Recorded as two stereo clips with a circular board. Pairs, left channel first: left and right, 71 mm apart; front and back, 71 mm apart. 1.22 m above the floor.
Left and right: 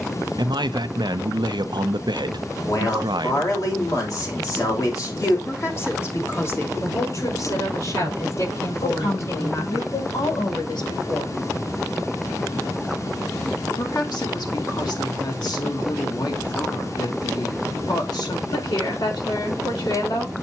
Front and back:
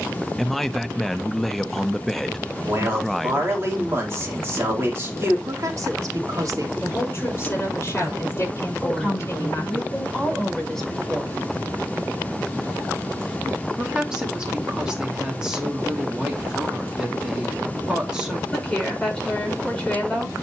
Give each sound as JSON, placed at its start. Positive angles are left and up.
{"t": 0.4, "sound": "a man speaking", "azimuth_deg": -90, "distance_m": 0.6}
{"t": 2.6, "sound": "a man speaking", "azimuth_deg": 125, "distance_m": 3.5}
{"t": 5.5, "sound": "a woman speaking", "azimuth_deg": 140, "distance_m": 3.0}
{"t": 6.8, "sound": "a woman speaking", "azimuth_deg": 50, "distance_m": 5.0}
{"t": 8.8, "sound": "a woman speaking", "azimuth_deg": 85, "distance_m": 7.5}
{"t": 13.8, "sound": "a woman speaking", "azimuth_deg": 100, "distance_m": 2.5}
{"t": 18.5, "sound": "a woman speaking", "azimuth_deg": 75, "distance_m": 4.5}